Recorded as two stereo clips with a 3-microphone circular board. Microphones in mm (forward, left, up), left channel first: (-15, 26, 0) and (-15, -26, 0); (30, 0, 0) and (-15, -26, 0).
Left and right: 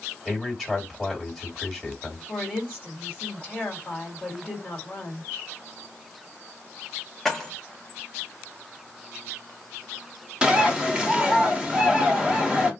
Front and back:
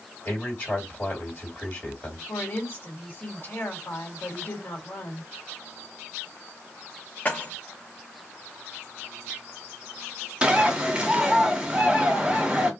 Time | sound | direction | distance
0.2 | a man speaking | 5° left | 1.9 m
2.3 | a woman speaking | 25° left | 1.7 m
7.2 | keys jangling | 10° left | 0.8 m
10.4 | a bird | 130° right | 0.9 m